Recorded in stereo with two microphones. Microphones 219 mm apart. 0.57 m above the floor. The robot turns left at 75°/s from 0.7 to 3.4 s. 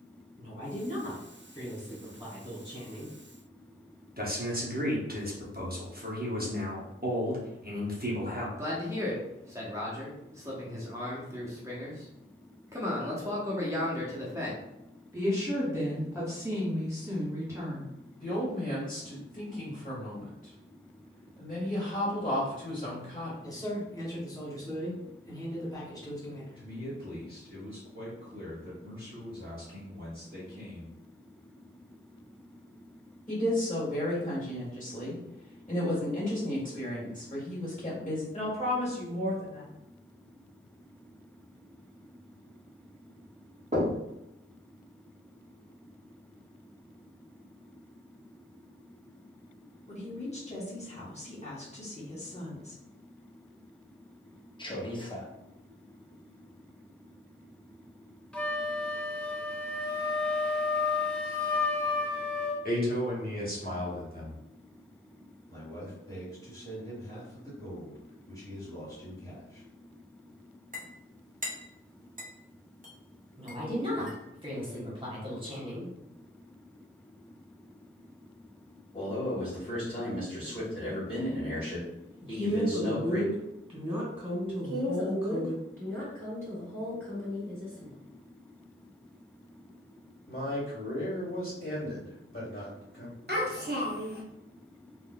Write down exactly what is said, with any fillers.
No, I do not, fearlessly replied little Channing. Dustinus agreed to this proposal, for he was now old and in feeble health. Glad to hear it, said Roger, slipping his arm through Springer's. Come on, let's walk over yonder to the fen. Be assured, then, of seeing me soon return. The old man stood thinking for a moment, and then he hobbled off to his own cot. Yes, sir, answered the soldier slowly, and handed the package to his commander. To me, at least, it was quite clear that Mercer was asking whence they came. He did so very conscientiously, and it was an interesting experience, for he was kept busy. And I'll promise you more than that. When he reached Jesse's house, he asked to see his sons. Choriza. Ato and Nia smiled at them. My wife begs to send him half of the gold which he has lost in cash. No, I did not, fearlessly replied little Channing. Although it was the first time Mister Swift had ever been in an airship, even Snow Creek. Do not come till the whole company. Do not come till the whole company is assembled. My career was ended, but not come. Upset.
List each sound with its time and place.
0.4 s a woman speaking: 100° left, 1.2 m; by 3.2 s 85° right, 1.2 m
4.2 s a man speaking: 40° right (ahead or behind), 0.8 m
8.6 s a man speaking: 10° right (ahead or behind), 0.7 m
15.1 s a woman speaking: 10° right (ahead or behind), 1.3 m
18.2 s a woman speaking: 35° left (ahead or behind), 1.9 m
23.4 s a man speaking: 15° left (ahead or behind), 0.9 m
26.6 s a man speaking: 40° right (ahead or behind), 1.6 m
33.3 s a woman speaking: 35° left (ahead or behind), 1.9 m
38.3 s a woman speaking: 25° left (ahead or behind), 1.3 m
43.7 s knocking: 30° right (ahead or behind), 0.8 m
49.9 s a woman speaking: 30° left (ahead or behind), 1.3 m
54.6 s a man speaking: 20° left (ahead or behind), 0.7 m
58.3 s a flute: 5° left (ahead or behind), 0.5 m
62.6 s a man speaking: 40° left (ahead or behind), 1.1 m
65.5 s a man speaking: 15° left (ahead or behind), 1.5 m
70.7 s a clink: 35° right (ahead or behind), 0.6 m
73.4 s a woman speaking: 20° right (ahead or behind), 1.1 m
78.9 s a man speaking: 20° left (ahead or behind), 1.4 m
82.2 s a woman speaking: 20° right (ahead or behind), 1.9 m
84.5 s a woman speaking: 50° right (ahead or behind), 1.9 m
90.3 s a man speaking: 60° left (ahead or behind), 1.8 m
93.3 s a child speaking: 45° right (ahead or behind), 0.9 m